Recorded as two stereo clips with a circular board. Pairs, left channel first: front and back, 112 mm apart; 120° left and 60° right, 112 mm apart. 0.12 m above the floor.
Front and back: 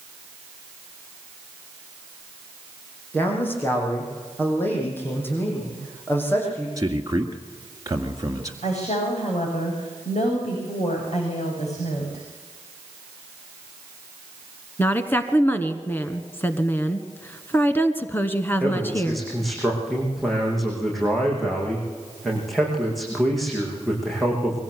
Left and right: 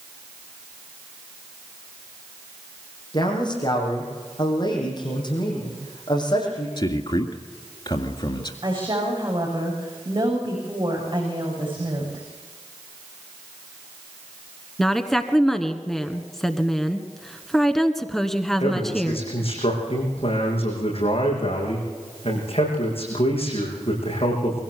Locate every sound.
3.1 s a man speaking: 70° left, 6 m
6.8 s a man speaking: 140° left, 1.8 m
8.6 s a woman speaking: 10° right, 7.5 m
14.8 s a woman speaking: 35° left, 1.2 m
18.6 s a man speaking: 90° left, 7 m